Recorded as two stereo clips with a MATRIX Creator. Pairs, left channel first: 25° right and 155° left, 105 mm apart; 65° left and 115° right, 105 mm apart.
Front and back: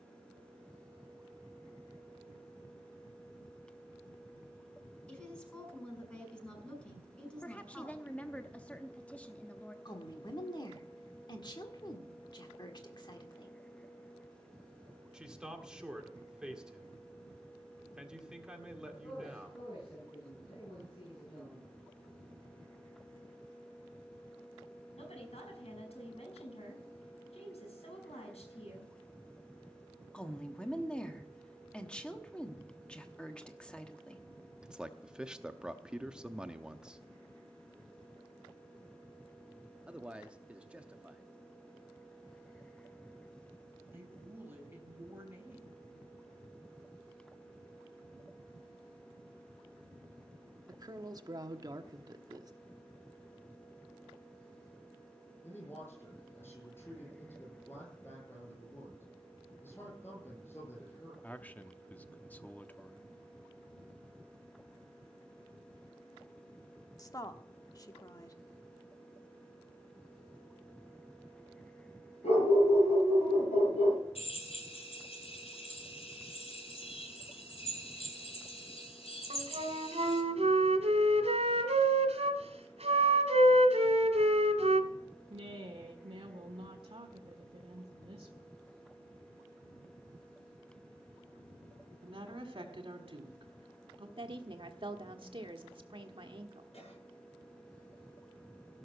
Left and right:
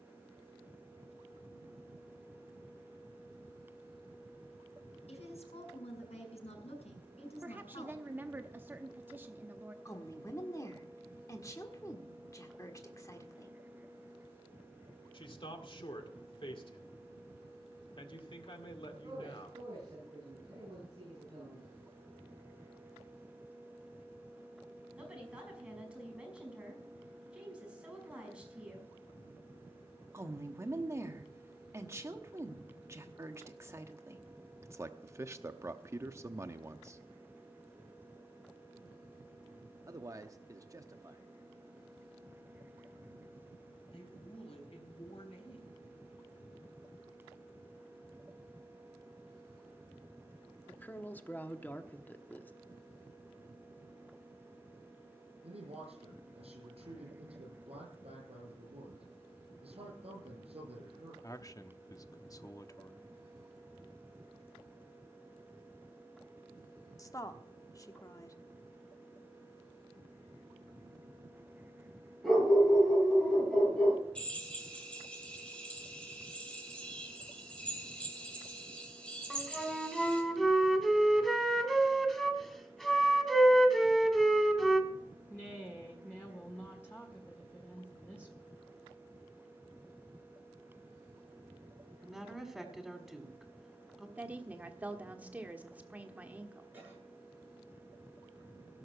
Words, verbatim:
If it is spoken when the babe is not looking, it does Perhaps not she then remembered a certain petition in the Lord. Only women there. And children, Jack urged excitedly. She stopped short and faced him. And you think I may let you now? Nobody thought of Hannah till you mentioned her. James is so obliged to you. Only women there. And children, Jeff urged excitedly. It's like the fish that brought Peter some money once. Otherwise, it is justified. They rule it in your name. The colonel's brow darkened at this. Then he watched her as she retreated into the black background of the woods, his heart thumping so that it hurt. Action is consolatory. Stop, she cried. Affected our Duke. That evening I fell downstairs and sprained my ankle.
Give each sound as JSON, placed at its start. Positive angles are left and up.
{"t": 5.1, "sound": "a woman speaking", "azimuth_deg": 60, "distance_m": 6.0}
{"t": 7.4, "sound": "a woman speaking", "azimuth_deg": -80, "distance_m": 0.8}
{"t": 9.8, "sound": "a woman speaking", "azimuth_deg": 15, "distance_m": 1.5}
{"t": 15.1, "sound": "a man speaking", "azimuth_deg": 80, "distance_m": 1.9}
{"t": 18.9, "sound": "a man speaking", "azimuth_deg": -65, "distance_m": 6.5}
{"t": 25.0, "sound": "a woman speaking", "azimuth_deg": -35, "distance_m": 5.5}
{"t": 30.1, "sound": "a woman speaking", "azimuth_deg": -95, "distance_m": 1.2}
{"t": 34.6, "sound": "a man speaking", "azimuth_deg": -130, "distance_m": 0.6}
{"t": 39.9, "sound": "a man speaking", "azimuth_deg": -135, "distance_m": 0.6}
{"t": 43.9, "sound": "a man speaking", "azimuth_deg": 90, "distance_m": 3.5}
{"t": 50.7, "sound": "a woman speaking", "azimuth_deg": 130, "distance_m": 1.0}
{"t": 55.4, "sound": "a man speaking", "azimuth_deg": -90, "distance_m": 9.5}
{"t": 61.2, "sound": "a man speaking", "azimuth_deg": 45, "distance_m": 0.8}
{"t": 67.0, "sound": "a woman speaking", "azimuth_deg": 20, "distance_m": 1.0}
{"t": 72.2, "sound": "a dog barking", "azimuth_deg": -20, "distance_m": 5.0}
{"t": 74.2, "sound": "a drill", "azimuth_deg": -15, "distance_m": 3.0}
{"t": 79.3, "sound": "a flute", "azimuth_deg": 155, "distance_m": 1.6}
{"t": 85.3, "sound": "a woman speaking", "azimuth_deg": 130, "distance_m": 1.4}
{"t": 92.0, "sound": "a woman speaking", "azimuth_deg": 160, "distance_m": 2.0}
{"t": 94.2, "sound": "a woman speaking", "azimuth_deg": 175, "distance_m": 1.4}
{"t": 96.7, "sound": "a cough", "azimuth_deg": -40, "distance_m": 7.0}